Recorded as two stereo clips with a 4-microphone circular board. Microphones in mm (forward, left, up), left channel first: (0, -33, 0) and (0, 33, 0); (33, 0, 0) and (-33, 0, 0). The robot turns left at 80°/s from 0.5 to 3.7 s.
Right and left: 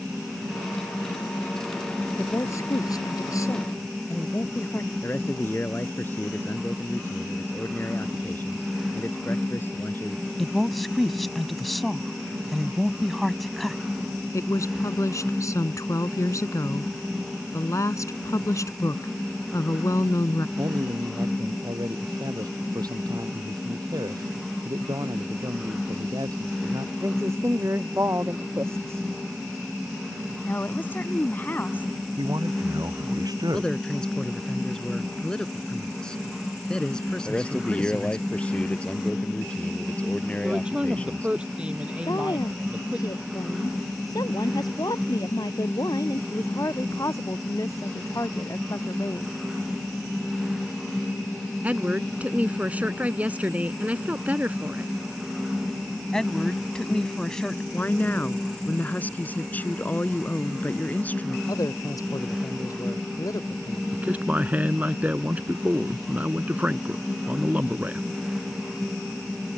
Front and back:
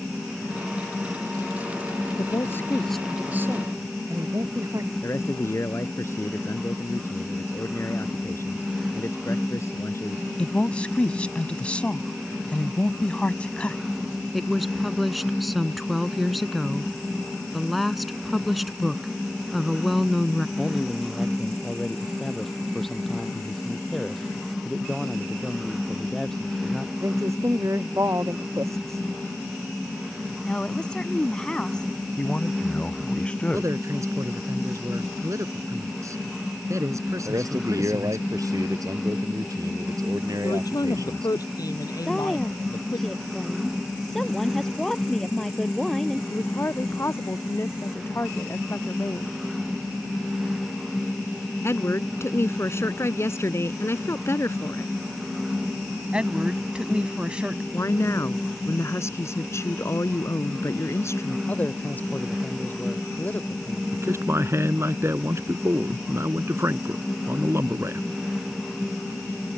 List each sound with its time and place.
2.2 s a woman speaking: 25° right; by 4.9 s 145° right
5.0 s a man speaking: 35° right
10.4 s a woman speaking: 5° right
14.3 s a woman speaking: 90° right
20.6 s a man speaking: 85° left
27.0 s a woman speaking: 140° left
30.4 s a woman speaking: 65° right
32.2 s a man speaking: 75° left
33.5 s a man speaking: 165° right
37.2 s a man speaking: 160° right
40.4 s a woman speaking: 15° left
42.1 s a woman speaking: 85° right
46.3 s a woman speaking: 50° right
51.6 s a woman speaking: 30° left
56.1 s a woman speaking: 150° right
57.7 s a woman speaking: 30° right
61.5 s a man speaking: 60° right
63.9 s a man speaking: 150° left